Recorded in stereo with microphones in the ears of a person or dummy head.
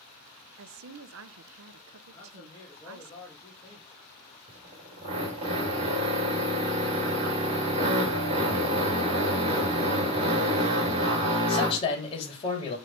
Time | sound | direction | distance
0.6 | a woman speaking | 65° right (ahead or behind) | 0.6 m
2.1 | a man speaking | 15° left (ahead or behind) | 2.5 m
4.5 | a drill | 35° right (ahead or behind) | 3.5 m
11.5 | a man speaking | 30° left (ahead or behind) | 3.5 m